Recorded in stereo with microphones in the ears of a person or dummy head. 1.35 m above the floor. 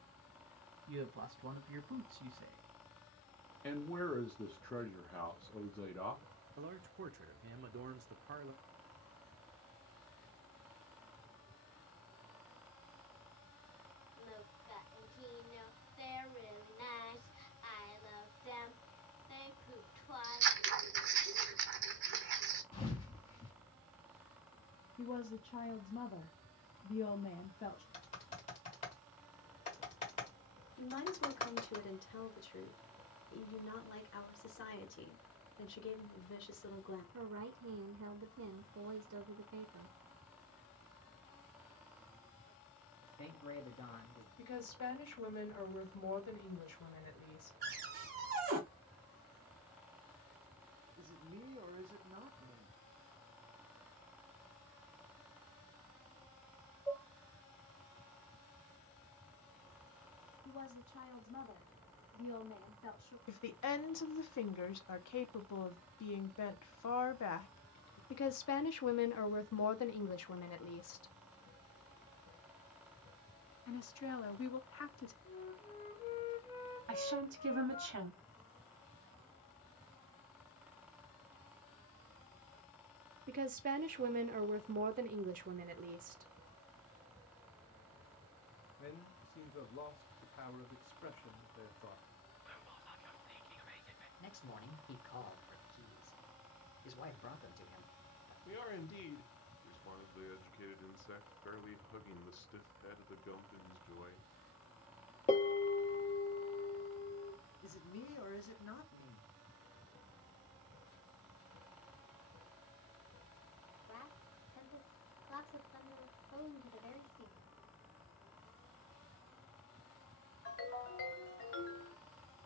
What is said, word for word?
You have lost one of your boots, you say. And where is this treasure house, O Zadok? A large portrait of him adorns the parlor. Luca and Kino, they're really nice. I love them. They poop twice. He was the child's mother. The old man felt. You might as well come to it and tell the truth. You do not like our society. And she gave him a vicious little glance. Her right hand held the pen poised over the paper. Faint gray of the dawn. Because Spanish women are worth more than English women, at least. Is it me or is it not me? He was the child's mother. The old man felt shook. If the ends of the fingers are capable of being bent far back. Because Spanish women are worth more than English women, at least. And Estrella, we will have to. T- I shan't give him a chance. Because Spanish women are worth more than English women, at least. Men seem to have lost the power of expression, their thought. Next morning, he called for the keys. His wife brought them to him. We are indeed, responded the educated insect, fairly hugging the stiff head of the gump in his joy. Is it me or is it not me? Brass, tempest, claps of thunder, rolling to the very sea.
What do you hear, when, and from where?
0.9 s a man speaking: 60° right (ahead or behind), 0.7 m
3.6 s a man speaking: 5° left (ahead or behind), 0.8 m
6.6 s a man speaking: 50° right (ahead or behind), 0.6 m
14.2 s singing: 25° left (ahead or behind), 1.7 m
20.2 s scissors: 60° right (ahead or behind), 0.6 m
22.7 s a thud: 25° left (ahead or behind), 0.9 m
25.0 s a woman speaking: 30° left (ahead or behind), 0.7 m
27.9 s typing on a keyboard: 35° left (ahead or behind), 1.2 m
30.8 s a woman speaking: 65° left (ahead or behind), 1.4 m
37.1 s a woman speaking: 65° right (ahead or behind), 0.6 m
43.0 s a man speaking: 75° left (ahead or behind), 1.1 m
44.4 s a woman speaking: 85° left, 1.9 m
47.6 s a cupboard door: 45° right (ahead or behind), 0.9 m
51.0 s a man speaking: 25° right (ahead or behind), 0.8 m
56.9 s dishes clattering: 15° left (ahead or behind), 0.9 m
60.5 s a woman speaking: 80° left, 1.6 m
63.3 s a woman speaking: 85° left, 0.8 m
68.1 s a woman speaking: 80° left, 0.7 m
73.7 s a woman speaking: 65° left (ahead or behind), 0.7 m
75.2 s a flute: 30° left (ahead or behind), 0.6 m
76.9 s a woman speaking: 60° right (ahead or behind), 1.0 m
83.3 s a woman speaking: 40° right (ahead or behind), 0.5 m
88.8 s a man speaking: 55° left (ahead or behind), 0.9 m
92.5 s whispering: centre (ahead or behind), 0.7 m
94.2 s a man speaking: 50° left (ahead or behind), 1.1 m
98.5 s a man speaking: 55° left (ahead or behind), 1.0 m
105.3 s a bell: 35° left (ahead or behind), 1.2 m
107.6 s a man speaking: 65° left (ahead or behind), 1.1 m
113.9 s a woman speaking: 80° left, 1.6 m
120.5 s a ringtone: 65° left (ahead or behind), 2.0 m